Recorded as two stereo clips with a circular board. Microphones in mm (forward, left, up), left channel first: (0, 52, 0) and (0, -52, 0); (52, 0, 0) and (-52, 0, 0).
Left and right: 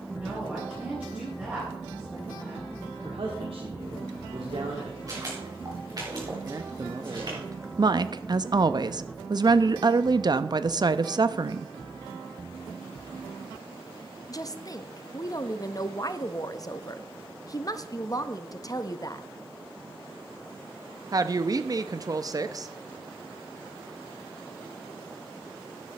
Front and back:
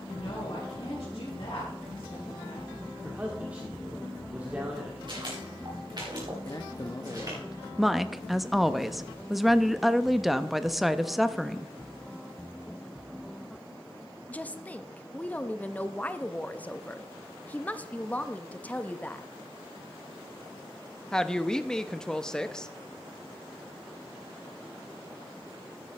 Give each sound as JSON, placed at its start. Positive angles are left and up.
{"t": 0.1, "sound": "a woman speaking", "azimuth_deg": -15, "distance_m": 3.5}
{"t": 3.0, "sound": "a man speaking", "azimuth_deg": -105, "distance_m": 1.6}
{"t": 5.1, "sound": "footsteps", "azimuth_deg": -145, "distance_m": 4.5}
{"t": 6.5, "sound": "a man speaking", "azimuth_deg": -45, "distance_m": 0.7}
{"t": 7.8, "sound": "a woman speaking", "azimuth_deg": -95, "distance_m": 0.5}
{"t": 14.3, "sound": "a woman speaking", "azimuth_deg": 65, "distance_m": 0.7}
{"t": 21.1, "sound": "a woman speaking", "azimuth_deg": -80, "distance_m": 0.6}